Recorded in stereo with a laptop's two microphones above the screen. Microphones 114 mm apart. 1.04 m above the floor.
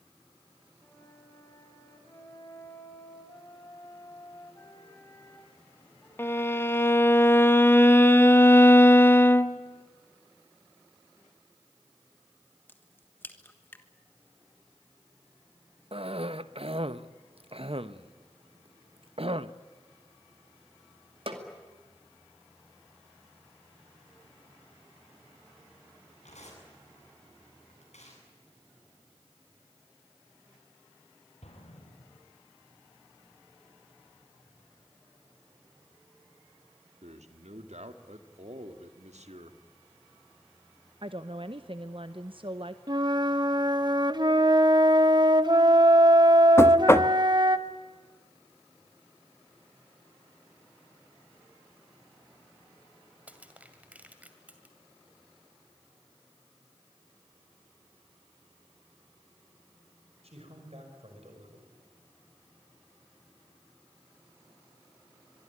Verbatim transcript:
There's no doubt at all of it, monsieur. I don't know anything in London so like... She hung back from it a little.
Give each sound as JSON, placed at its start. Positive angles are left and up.
{"t": 0.8, "sound": "a flute", "side_deg": 25, "distance_m": 3.5}
{"t": 6.2, "sound": "a violin", "side_deg": 20, "distance_m": 0.7}
{"t": 12.7, "sound": "a crack", "side_deg": 20, "distance_m": 1.4}
{"t": 15.9, "sound": "a cough", "side_deg": -55, "distance_m": 1.0}
{"t": 21.3, "sound": "a snare drum", "side_deg": -50, "distance_m": 2.5}
{"t": 26.2, "sound": "tearing paper", "side_deg": 85, "distance_m": 8.5}
{"t": 31.4, "sound": "an explosion", "side_deg": 70, "distance_m": 4.5}
{"t": 37.0, "sound": "a man speaking", "side_deg": -80, "distance_m": 1.8}
{"t": 41.0, "sound": "a woman speaking", "side_deg": -50, "distance_m": 0.8}
{"t": 42.9, "sound": "a flute", "side_deg": -40, "distance_m": 0.8}
{"t": 46.6, "sound": "knocking", "side_deg": 20, "distance_m": 1.0}
{"t": 53.3, "sound": "crushing", "side_deg": -10, "distance_m": 1.9}
{"t": 60.2, "sound": "a man speaking", "side_deg": -65, "distance_m": 5.5}